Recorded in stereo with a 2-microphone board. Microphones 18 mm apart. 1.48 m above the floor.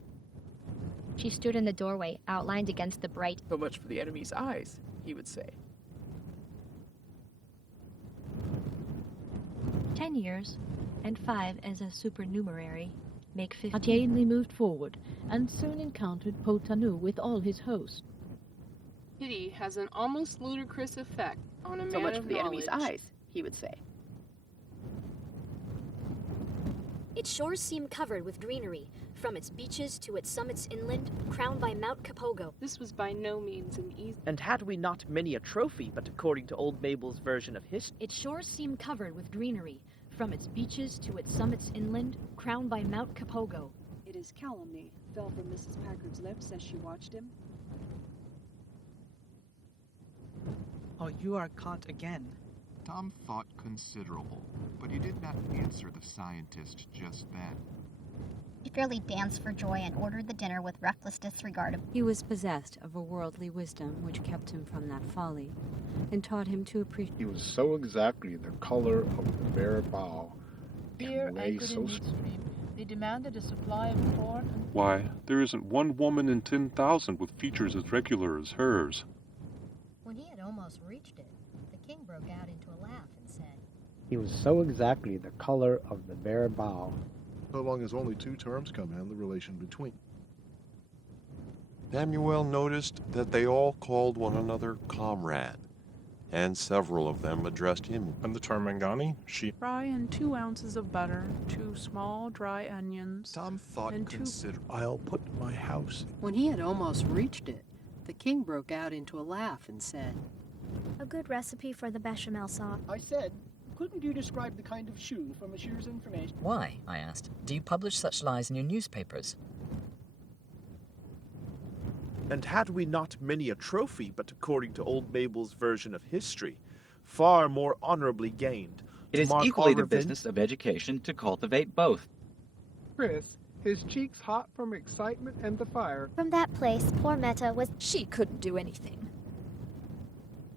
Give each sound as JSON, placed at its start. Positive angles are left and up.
{"t": 1.2, "sound": "a woman speaking", "side_deg": 70}
{"t": 3.5, "sound": "a woman speaking", "side_deg": -20}
{"t": 9.9, "sound": "a woman speaking", "side_deg": 70}
{"t": 13.7, "sound": "a woman speaking", "side_deg": -70}
{"t": 19.2, "sound": "a woman speaking", "side_deg": -50}
{"t": 21.9, "sound": "a woman speaking", "side_deg": 70}
{"t": 27.2, "sound": "a woman speaking", "side_deg": 25}
{"t": 32.6, "sound": "a woman speaking", "side_deg": -45}
{"t": 34.3, "sound": "a man speaking", "side_deg": -55}
{"t": 38.0, "sound": "a woman speaking", "side_deg": 70}
{"t": 44.1, "sound": "a woman speaking", "side_deg": -55}
{"t": 51.0, "sound": "a man speaking", "side_deg": 50}
{"t": 52.9, "sound": "a man speaking", "side_deg": 65}
{"t": 58.6, "sound": "a woman speaking", "side_deg": 50}
{"t": 61.9, "sound": "a woman speaking", "side_deg": -10}
{"t": 67.2, "sound": "a man speaking", "side_deg": -80}
{"t": 71.0, "sound": "a woman speaking", "side_deg": 65}
{"t": 74.7, "sound": "a man speaking", "side_deg": -75}
{"t": 80.0, "sound": "a woman speaking", "side_deg": -30}
{"t": 84.1, "sound": "a man speaking", "side_deg": -70}
{"t": 87.5, "sound": "a man speaking", "side_deg": 50}
{"t": 91.9, "sound": "a man speaking", "side_deg": -5}
{"t": 98.2, "sound": "a man speaking", "side_deg": 45}
{"t": 99.6, "sound": "a woman speaking", "side_deg": 15}
{"t": 103.3, "sound": "a man speaking", "side_deg": -30}
{"t": 104.7, "sound": "a man speaking", "side_deg": -30}
{"t": 106.2, "sound": "a woman speaking", "side_deg": -20}
{"t": 111.0, "sound": "a woman speaking", "side_deg": -20}
{"t": 112.9, "sound": "a man speaking", "side_deg": -55}
{"t": 116.4, "sound": "a man speaking", "side_deg": 35}
{"t": 122.3, "sound": "a man speaking", "side_deg": 20}
{"t": 129.1, "sound": "a man speaking", "side_deg": 60}
{"t": 133.0, "sound": "a woman speaking", "side_deg": 85}
{"t": 136.2, "sound": "a woman speaking", "side_deg": 25}
{"t": 137.8, "sound": "a woman speaking", "side_deg": 15}